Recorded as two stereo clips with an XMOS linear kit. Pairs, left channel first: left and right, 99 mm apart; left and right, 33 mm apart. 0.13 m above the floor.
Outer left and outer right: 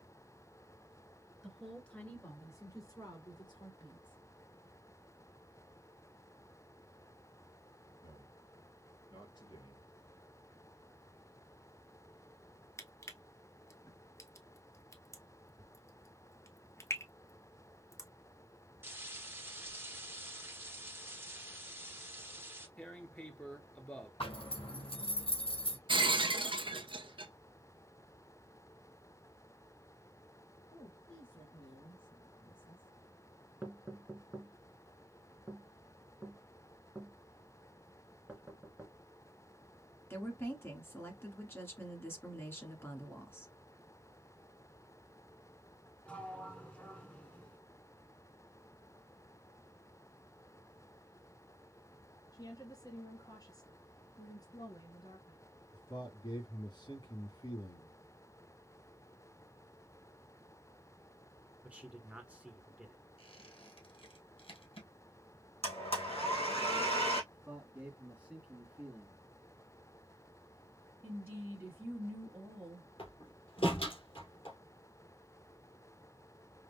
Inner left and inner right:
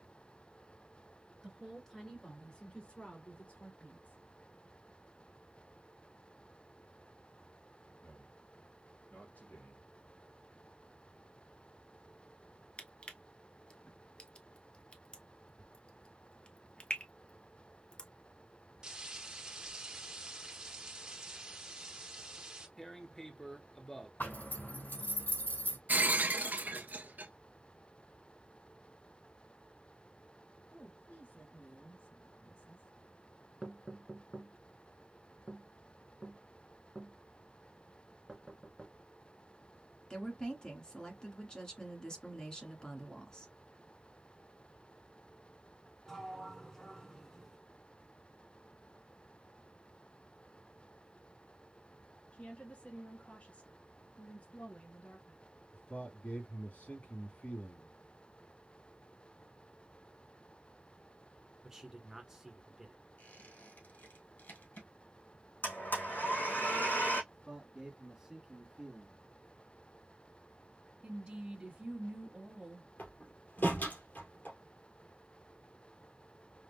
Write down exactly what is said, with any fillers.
The whole tiny body seemed to throb with its heartbeats. No, not today. Tearing paper above. There were paintings selected with judgment and discrimination upon the walls. He entered the sitting room cautiously, moving slowly in the darkness. The thought gave him a sinking feeling. But she did not see who did it. Thought gave him a sinking feeling. Indeed, if you knew all.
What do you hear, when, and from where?
1.4 s a woman speaking: centre (ahead or behind), 1.8 m; by 4.2 s 55° left (ahead or behind), 3 m
8.0 s a man speaking: 50° left (ahead or behind), 3 m
12.8 s crushing: 30° left (ahead or behind), 0.7 m
18.8 s frying: 25° right (ahead or behind), 1.4 m
22.8 s tearing paper: 15° left (ahead or behind), 0.8 m
24.2 s a zipper: 75° left (ahead or behind), 2 m
25.9 s breaking glass: 60° right (ahead or behind), 0.5 m
30.7 s a woman speaking: 55° left (ahead or behind), 2.5 m
33.6 s knocking: 15° right (ahead or behind), 1.2 m
40.1 s a woman speaking: 25° left (ahead or behind), 1.4 m
46.0 s a sliding door: 10° left (ahead or behind), 1.3 m
52.3 s a woman speaking: 40° left (ahead or behind), 2 m
55.7 s a man speaking: 50° left (ahead or behind), 2.5 m
61.6 s a man speaking: 15° right (ahead or behind), 1.1 m
63.2 s a squeak: 70° left (ahead or behind), 2 m
65.6 s a blender: 80° left, 3 m
67.3 s a man speaking: 15° right (ahead or behind), 1.8 m
71.0 s a woman speaking: 20° right (ahead or behind), 1.5 m
73.0 s a door slam: 65° left (ahead or behind), 2 m